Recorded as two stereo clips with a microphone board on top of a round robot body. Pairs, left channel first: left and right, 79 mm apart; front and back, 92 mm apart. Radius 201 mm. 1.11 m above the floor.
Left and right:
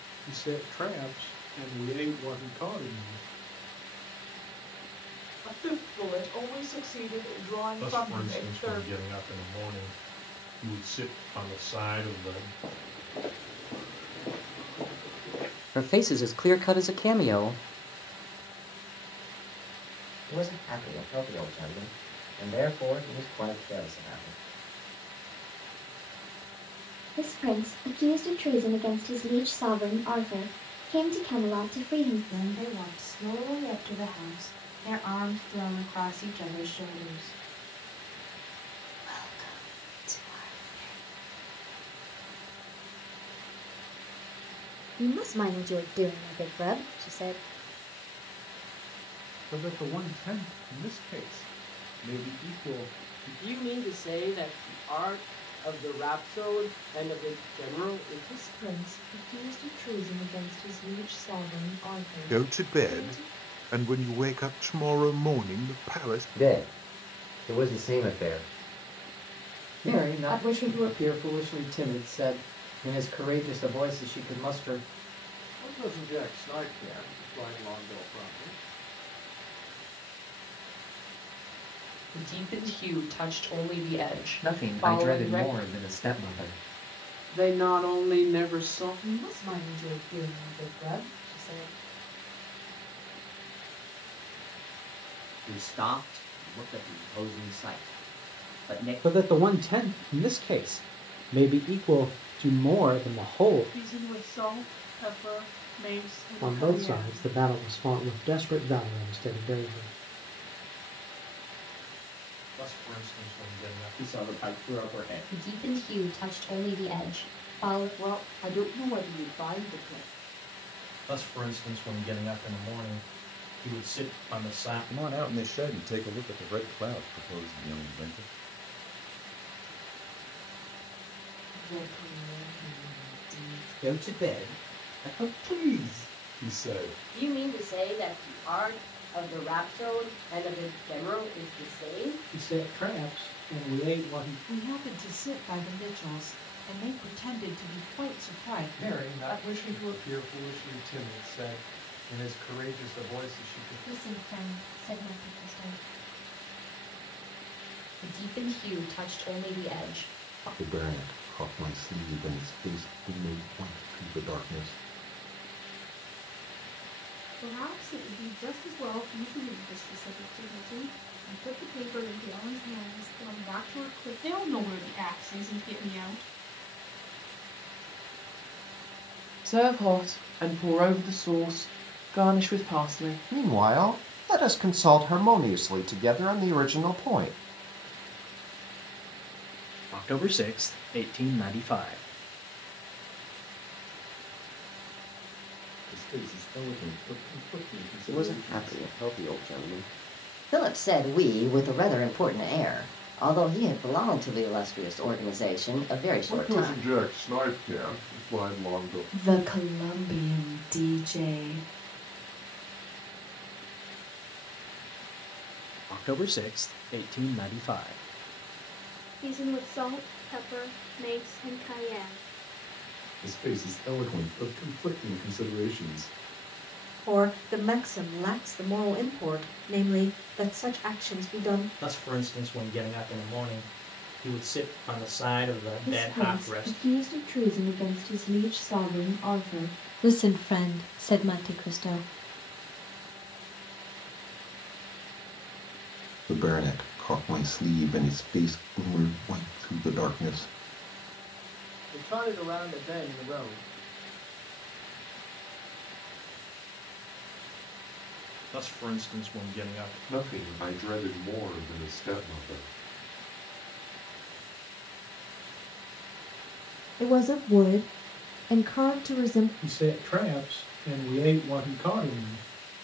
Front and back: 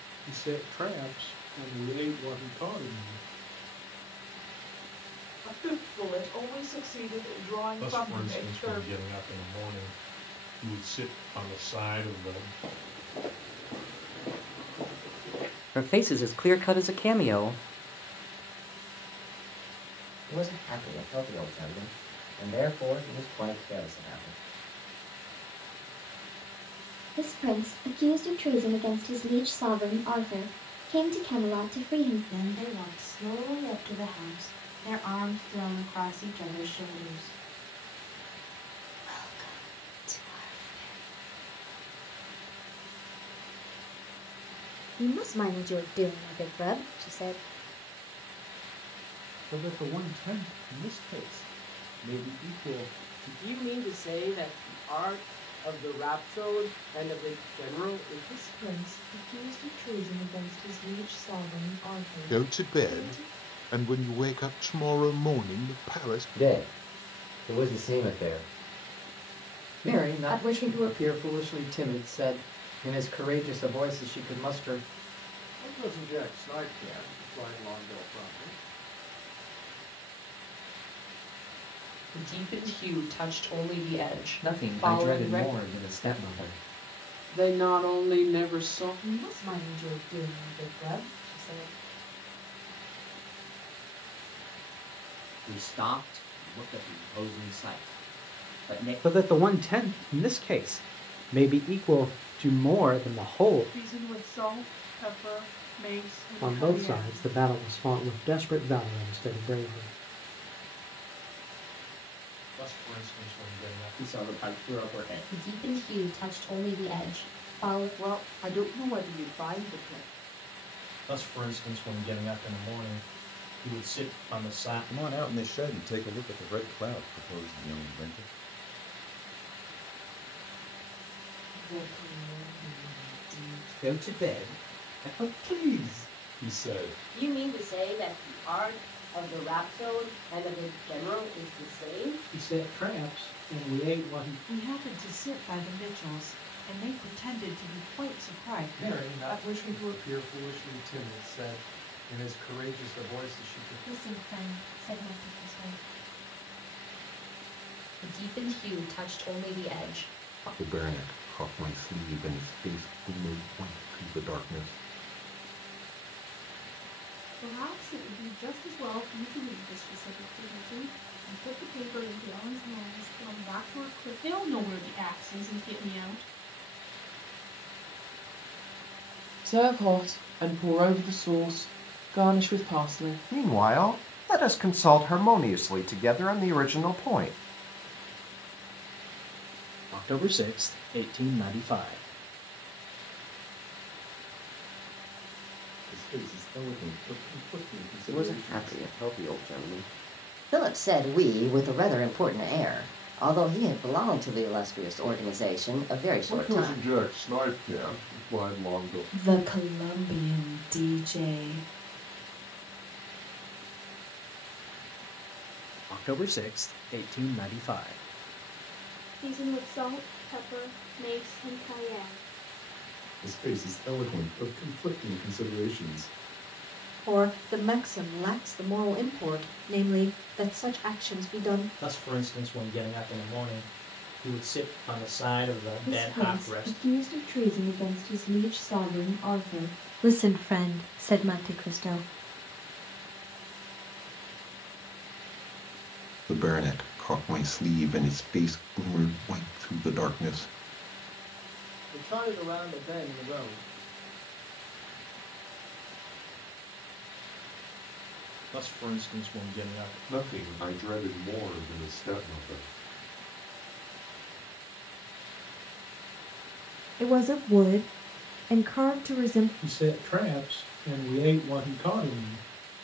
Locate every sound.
0.3 s a man speaking: 115° left, 1.1 m; by 3.2 s 160° right, 1.8 m
5.4 s a woman speaking: 60° left, 4 m
7.8 s a man speaking: 155° right, 2.5 m
12.6 s footsteps: 50° left, 2 m; by 15.5 s 65° left, 4 m
15.8 s a man speaking: 65° left, 0.8 m
20.3 s a man speaking: 55° left, 2.5 m
27.2 s a woman speaking: 155° right, 1.8 m
32.3 s a woman speaking: 65° left, 3.5 m
39.0 s whispering: 45° left, 3.5 m
45.0 s a woman speaking: 50° right, 0.7 m
49.5 s a man speaking: 170° left, 0.7 m
53.4 s a man speaking: 55° left, 1.5 m
58.3 s a woman speaking: 50° left, 2 m
62.3 s a man speaking: 35° right, 0.5 m
66.3 s a man speaking: 25° left, 0.8 m
69.8 s a man speaking: 135° right, 1.6 m
75.6 s a man speaking: 60° left, 1.1 m
82.1 s a woman speaking: 50° left, 3 m
84.4 s a man speaking: 30° left, 1.5 m
87.3 s a woman speaking: 155° right, 1.5 m
89.0 s a woman speaking: 135° right, 2 m
95.5 s a man speaking: 165° right, 1.5 m
99.0 s a man speaking: 105° right, 0.6 m
103.7 s a woman speaking: 65° left, 1.6 m
106.4 s a man speaking: 110° right, 0.7 m
112.6 s a man speaking: 45° left, 3 m
114.0 s a man speaking: 60° left, 1.8 m
115.3 s a woman speaking: 55° left, 4 m
118.0 s a woman speaking: 95° left, 1.1 m
121.1 s a man speaking: 165° right, 2 m
124.9 s a man speaking: 50° right, 0.7 m
131.5 s a woman speaking: 50° left, 3 m
133.8 s a man speaking: 130° right, 1.5 m
135.2 s a man speaking: 135° right, 2.5 m
137.1 s a man speaking: 50° left, 3 m
142.3 s a man speaking: 75° left, 2.5 m
144.5 s a woman speaking: 75° left, 2.5 m
148.8 s a man speaking: 50° left, 3 m
153.9 s a woman speaking: 75° left, 2.5 m
158.0 s a woman speaking: 80° left, 1.8 m
160.6 s a man speaking: 110° right, 0.8 m
167.4 s a woman speaking: 60° left, 3.5 m
174.2 s a woman speaking: 170° right, 2 m
179.4 s a woman speaking: 165° right, 0.9 m
183.3 s a man speaking: 75° right, 0.7 m
189.9 s a man speaking: 165° left, 1.0 m
195.9 s a man speaking: 120° left, 1.2 m
198.1 s a man speaking: 65° left, 0.8 m
200.5 s a woman speaking: 125° left, 0.9 m
206.3 s a man speaking: 165° right, 1.1 m
209.1 s a woman speaking: 165° right, 1.9 m
215.9 s a man speaking: 55° left, 0.5 m
219.2 s a woman speaking: 35° left, 1.0 m
223.2 s a man speaking: 55° left, 3.5 m
227.1 s a woman speaking: 145° right, 1.6 m
231.8 s a man speaking: 45° left, 1.3 m
235.8 s a woman speaking: 50° left, 3 m
240.0 s a woman speaking: 110° left, 0.7 m
246.3 s a man speaking: 90° left, 1.1 m
251.9 s a man speaking: 160° right, 1.7 m
258.5 s a man speaking: 175° right, 1.1 m
260.1 s a man speaking: 45° left, 2.5 m
267.0 s a woman speaking: 115° left, 0.7 m
269.6 s a man speaking: 155° right, 2.5 m